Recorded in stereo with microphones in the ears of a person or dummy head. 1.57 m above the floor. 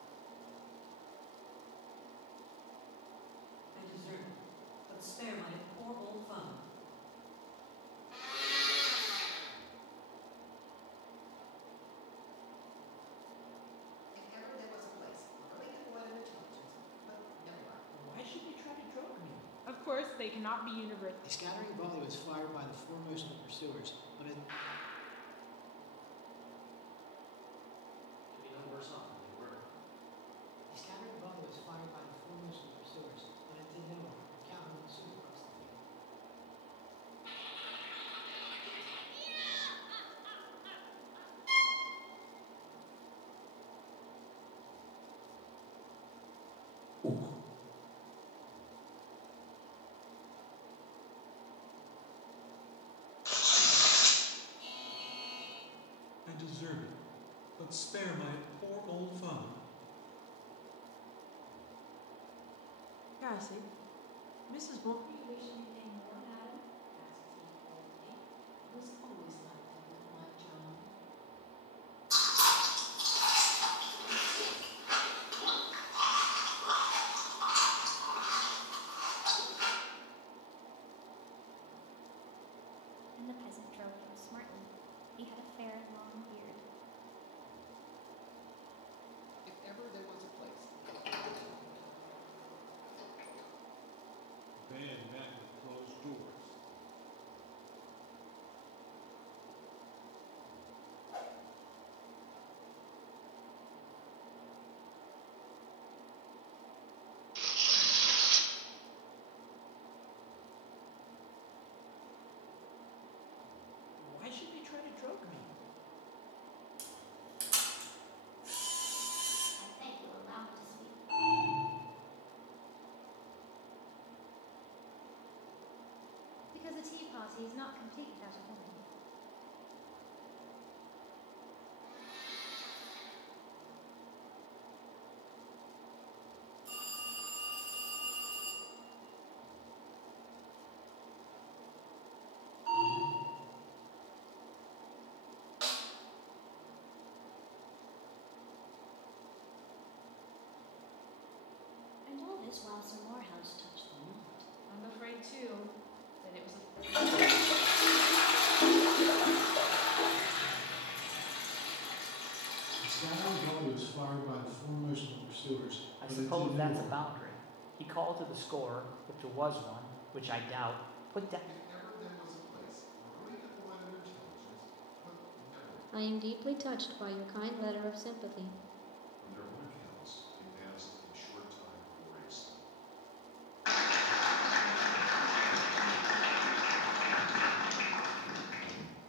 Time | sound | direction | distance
3.8 | a man speaking | 20° left (ahead or behind) | 2.5 m
8.1 | a blender | centre (ahead or behind) | 1.3 m
14.2 | a man speaking | 70° left (ahead or behind) | 2 m
17.9 | a man speaking | 35° left (ahead or behind) | 0.7 m
19.7 | a woman speaking | 10° left (ahead or behind) | 0.5 m
21.2 | a man speaking | 70° left (ahead or behind) | 0.9 m
24.5 | a gunshot | 10° left (ahead or behind) | 0.9 m
28.2 | a man speaking | 10° right (ahead or behind) | 3 m
30.7 | a man speaking | 5° right (ahead or behind) | 1.9 m
37.2 | typing on a keyboard | 20° left (ahead or behind) | 2.5 m
39.1 | laughter | 45° right (ahead or behind) | 0.9 m
41.5 | a violin | 60° right (ahead or behind) | 1.5 m
47.0 | breathing | 10° right (ahead or behind) | 1.2 m
53.2 | tearing paper | 15° left (ahead or behind) | 0.8 m
54.6 | a buzzer | 65° left (ahead or behind) | 2.0 m
56.3 | a man speaking | 60° left (ahead or behind) | 1.1 m
63.2 | a woman speaking | 70° left (ahead or behind) | 0.7 m
65.0 | a woman speaking | 60° right (ahead or behind) | 3 m
68.7 | a woman speaking | centre (ahead or behind) | 1.4 m
72.1 | chewing | 20° right (ahead or behind) | 3.5 m
83.2 | a woman speaking | 30° right (ahead or behind) | 0.5 m
89.5 | a man speaking | 35° left (ahead or behind) | 0.7 m
90.8 | a sliding door | 50° left (ahead or behind) | 0.6 m
94.6 | a man speaking | 85° right | 0.7 m
101.1 | a whoosh | 20° left (ahead or behind) | 1.3 m
107.3 | tearing paper | 60° right (ahead or behind) | 0.9 m
114.0 | a man speaking | 50° left (ahead or behind) | 0.9 m
116.8 | a camera shutter | 55° right (ahead or behind) | 2.5 m
119.6 | a woman speaking | 10° left (ahead or behind) | 2.5 m
121.1 | an alarm | 60° right (ahead or behind) | 3 m
126.5 | a woman speaking | 15° left (ahead or behind) | 0.8 m
131.8 | a blender | 50° right (ahead or behind) | 1.0 m
136.7 | a phone ringing | 65° right (ahead or behind) | 2.5 m
142.7 | an alarm | 70° right (ahead or behind) | 2 m
145.6 | a snare drum | 65° right (ahead or behind) | 1.3 m
152.1 | a woman speaking | 10° right (ahead or behind) | 1.0 m
154.7 | a woman speaking | 10° left (ahead or behind) | 1.3 m
156.8 | a toilet flushing | 30° left (ahead or behind) | 0.7 m
162.8 | a man speaking | 70° right (ahead or behind) | 3.5 m
166.0 | a man speaking | 10° right (ahead or behind) | 0.6 m
171.5 | a man speaking | 65° left (ahead or behind) | 2.5 m
175.9 | a woman speaking | 25° right (ahead or behind) | 0.6 m
179.2 | a man speaking | 35° right (ahead or behind) | 2.5 m
183.7 | a clap | 75° left (ahead or behind) | 1.6 m